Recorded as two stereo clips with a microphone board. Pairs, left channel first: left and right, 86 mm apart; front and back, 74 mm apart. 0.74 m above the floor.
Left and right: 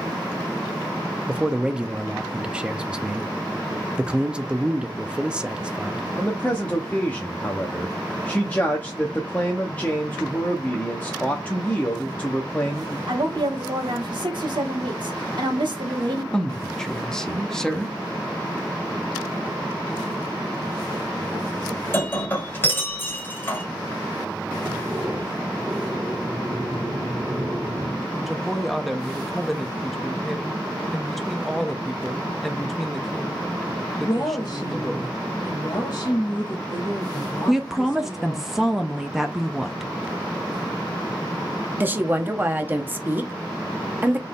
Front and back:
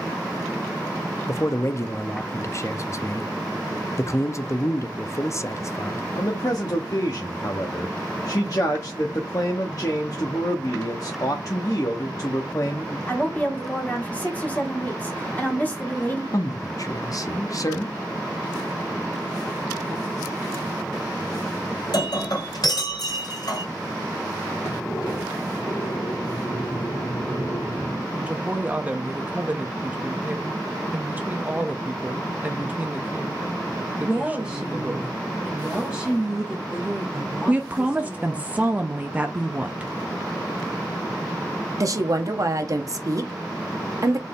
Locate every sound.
1.3 s a man speaking: 15° right, 0.5 m
6.2 s a man speaking: 20° left, 0.9 m
13.1 s a woman speaking: 70° right, 1.7 m
16.3 s a man speaking: 10° left, 0.7 m
21.9 s breaking glass: 25° left, 2 m
24.6 s a sliding door: 20° right, 2 m
28.1 s a woman speaking: 175° left, 0.6 m
34.0 s a woman speaking: 95° left, 1.5 m
37.5 s a woman speaking: 170° right, 0.5 m
41.8 s a woman speaking: 155° right, 0.8 m